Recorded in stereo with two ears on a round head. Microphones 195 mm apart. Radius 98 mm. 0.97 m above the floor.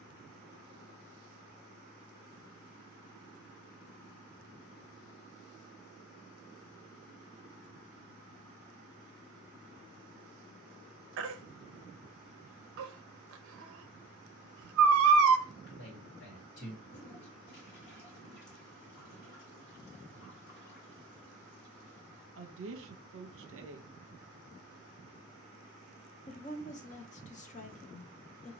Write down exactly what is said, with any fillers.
Like actually, A dish of poached egg. But one was left to strike him. The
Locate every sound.
11.2 s a baby crying: 60° right (ahead or behind), 0.6 m
15.5 s a man speaking: 55° left (ahead or behind), 1.8 m
16.8 s a toilet flushing: 50° left (ahead or behind), 1.6 m
22.4 s a woman speaking: 65° right (ahead or behind), 0.8 m
26.3 s a woman speaking: 35° left (ahead or behind), 0.6 m